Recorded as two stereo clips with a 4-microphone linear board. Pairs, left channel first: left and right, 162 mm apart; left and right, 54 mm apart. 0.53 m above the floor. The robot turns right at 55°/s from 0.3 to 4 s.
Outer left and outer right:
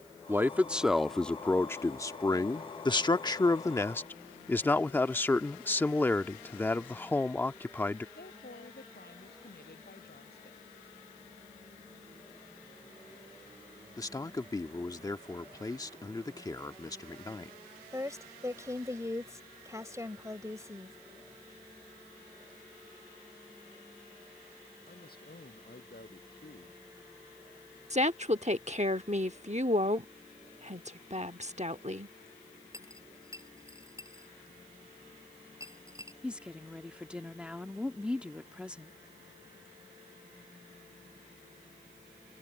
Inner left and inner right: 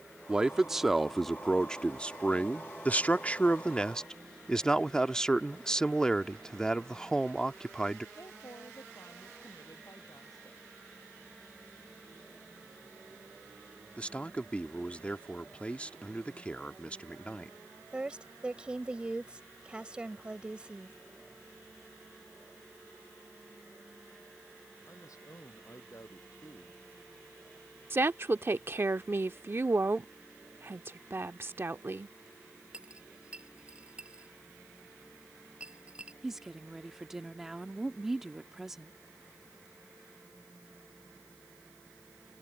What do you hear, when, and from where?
0.3 s a man speaking: 15° right (ahead or behind); by 2.7 s 25° left (ahead or behind)
2.9 s a man speaking: 30° left (ahead or behind); by 8.1 s 10° left (ahead or behind)
8.2 s a woman speaking: 85° left
14.0 s a man speaking: 20° left (ahead or behind)
17.9 s a woman speaking: 20° right (ahead or behind)
24.9 s a man speaking: 75° left (ahead or behind)
27.9 s a woman speaking: 45° right (ahead or behind)
32.7 s a dropped coin: 20° right (ahead or behind)
36.2 s a woman speaking: 5° right (ahead or behind)